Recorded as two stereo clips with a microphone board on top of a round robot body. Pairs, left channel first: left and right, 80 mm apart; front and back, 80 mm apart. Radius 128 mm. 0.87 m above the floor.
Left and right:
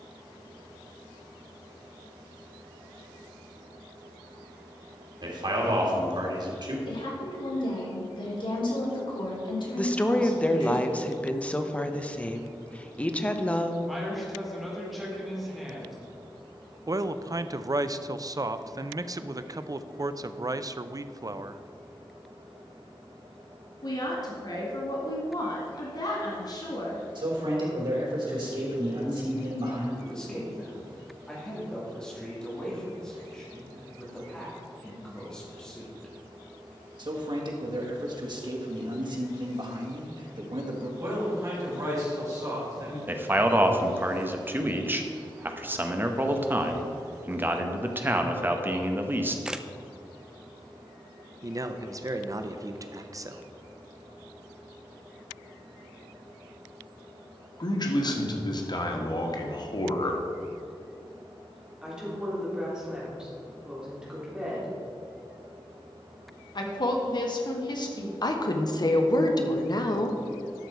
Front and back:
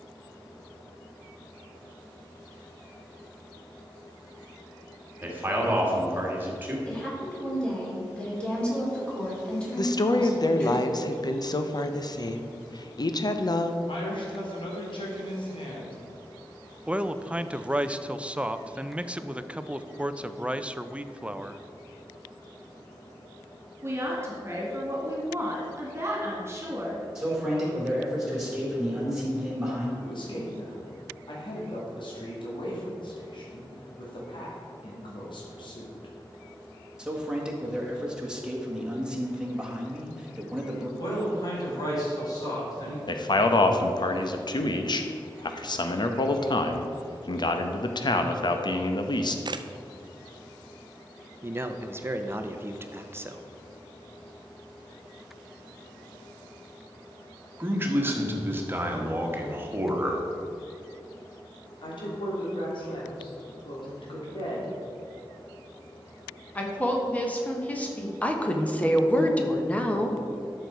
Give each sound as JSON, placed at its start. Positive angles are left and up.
{"t": 5.2, "sound": "a man speaking", "azimuth_deg": -115, "distance_m": 2.0}
{"t": 6.9, "sound": "a woman speaking", "azimuth_deg": 75, "distance_m": 3.0}
{"t": 9.8, "sound": "a woman speaking", "azimuth_deg": 20, "distance_m": 0.8}
{"t": 13.8, "sound": "a man speaking", "azimuth_deg": 0, "distance_m": 2.5}
{"t": 16.9, "sound": "a man speaking", "azimuth_deg": -110, "distance_m": 0.6}
{"t": 23.8, "sound": "a woman speaking", "azimuth_deg": 125, "distance_m": 2.0}
{"t": 27.1, "sound": "a man speaking", "azimuth_deg": -95, "distance_m": 4.0}
{"t": 30.0, "sound": "a man speaking", "azimuth_deg": 10, "distance_m": 2.5}
{"t": 37.0, "sound": "a man speaking", "azimuth_deg": -100, "distance_m": 1.9}
{"t": 41.0, "sound": "a man speaking", "azimuth_deg": -40, "distance_m": 3.5}
{"t": 43.1, "sound": "a man speaking", "azimuth_deg": -25, "distance_m": 0.9}
{"t": 49.5, "sound": "a camera shutter", "azimuth_deg": -170, "distance_m": 0.6}
{"t": 51.4, "sound": "a man speaking", "azimuth_deg": -125, "distance_m": 0.8}
{"t": 57.6, "sound": "a man speaking", "azimuth_deg": 115, "distance_m": 1.5}
{"t": 61.8, "sound": "a woman speaking", "azimuth_deg": -10, "distance_m": 3.0}
{"t": 66.5, "sound": "a woman speaking", "azimuth_deg": 70, "distance_m": 1.7}
{"t": 68.2, "sound": "a woman speaking", "azimuth_deg": 70, "distance_m": 1.3}